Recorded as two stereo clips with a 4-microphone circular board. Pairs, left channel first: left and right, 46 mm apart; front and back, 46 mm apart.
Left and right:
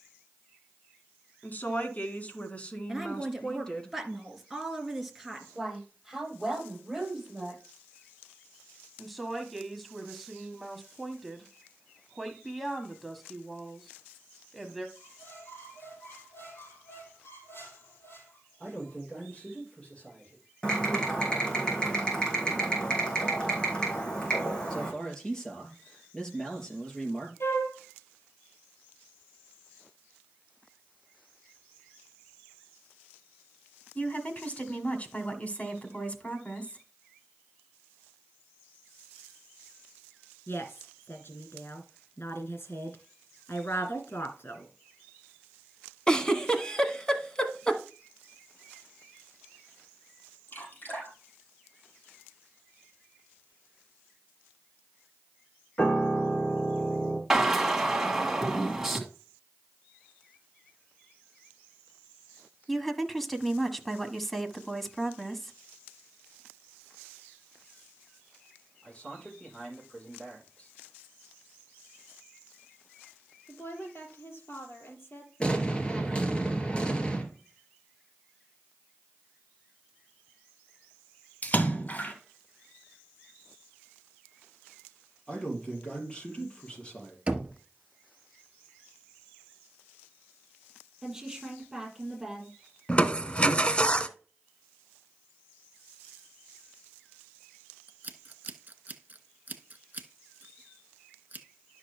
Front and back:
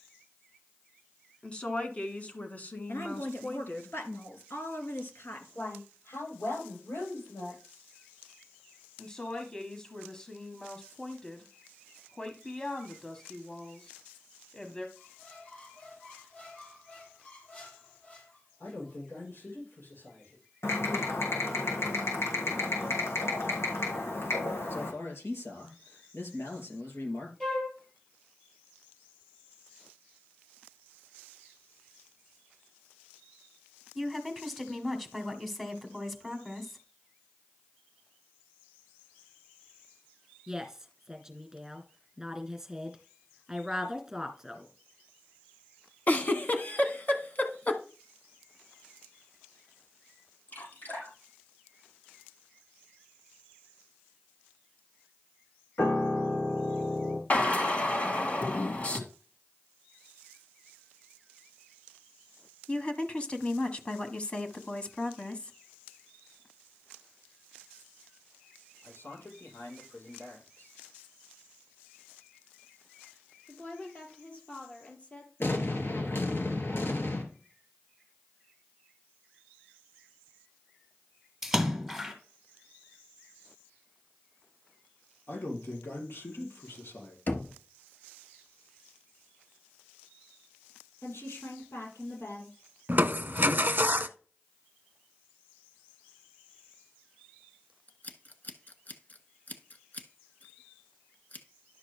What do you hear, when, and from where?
1.4 s a woman speaking: 60° left, 2 m; by 3.9 s 20° left, 2.5 m
2.9 s a woman speaking: 5° right, 2.5 m
5.5 s a woman speaking: 5° right, 7.5 m
9.0 s a woman speaking: 5° left, 1.2 m
15.0 s a squeak: 60° left, 4.5 m
18.6 s a man speaking: 20° left, 7.5 m
20.6 s typing on a keyboard: 20° left, 4 m
24.7 s a man speaking: 15° left, 3.5 m
27.4 s a flute: 70° left, 5 m
34.0 s a woman speaking: 85° left, 1.5 m
40.5 s a woman speaking: 100° left, 2.5 m
46.1 s a giggle: 25° left, 1.3 m
50.5 s dripping: 45° left, 6 m
55.8 s a piano: 30° left, 2.5 m
57.3 s a drill: 10° right, 1.9 m
62.7 s a woman speaking: 10° left, 1.1 m
68.8 s a man speaking: 20° left, 7 m
73.5 s a woman speaking: 60° left, 4.5 m
75.4 s an explosion: 25° left, 2.5 m
81.4 s a splash: 95° left, 2 m
85.3 s a man speaking: 25° left, 5 m
87.3 s knocking: 30° right, 1.8 m
91.0 s a woman speaking: 10° right, 6.5 m
92.9 s crushing: 145° left, 0.7 m
97.9 s scissors: 40° right, 0.9 m